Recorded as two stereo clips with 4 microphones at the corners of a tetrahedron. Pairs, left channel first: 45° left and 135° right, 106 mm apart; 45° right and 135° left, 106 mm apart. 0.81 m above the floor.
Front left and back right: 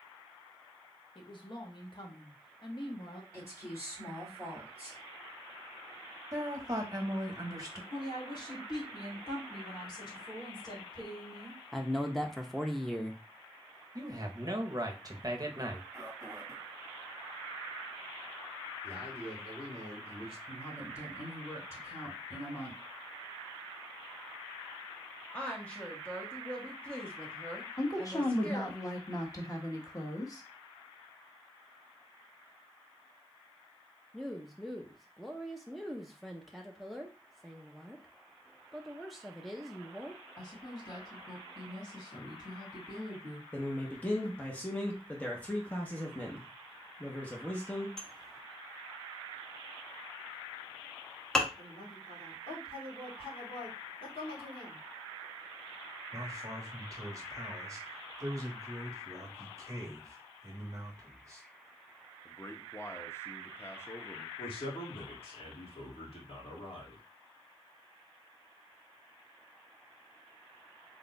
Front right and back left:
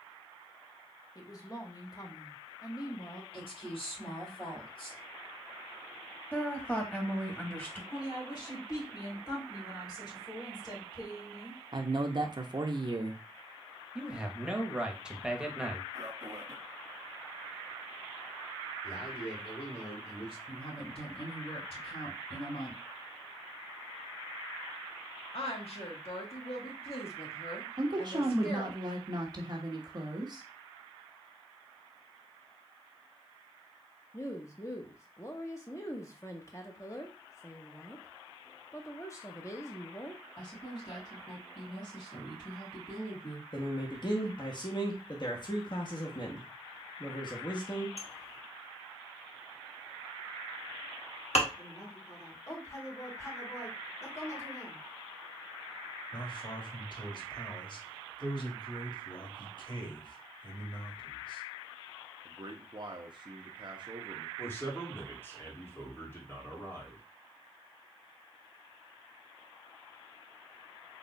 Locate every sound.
1.1 s a woman speaking: 5° left, 1.0 m
3.3 s a woman speaking: 15° right, 3.5 m
6.3 s a woman speaking: 110° right, 1.1 m
7.9 s a woman speaking: straight ahead, 2.5 m
11.7 s a man speaking: 130° left, 0.5 m
13.9 s a man speaking: 150° right, 0.7 m
15.9 s a man speaking: 165° left, 1.1 m
18.8 s a man speaking: 30° right, 2.5 m
20.5 s a woman speaking: 20° right, 3.5 m
25.3 s a woman speaking: 35° right, 1.3 m
27.8 s a woman speaking: 95° left, 1.1 m
34.1 s a woman speaking: 45° right, 0.6 m
40.4 s a woman speaking: 5° right, 3 m
43.5 s a man speaking: 30° right, 0.7 m
48.0 s dishes clattering: 40° right, 0.9 m
51.6 s a woman speaking: 15° left, 2.5 m
56.1 s a man speaking: 80° right, 1.4 m
62.2 s a man speaking: 110° left, 0.6 m
64.4 s a man speaking: 20° left, 1.9 m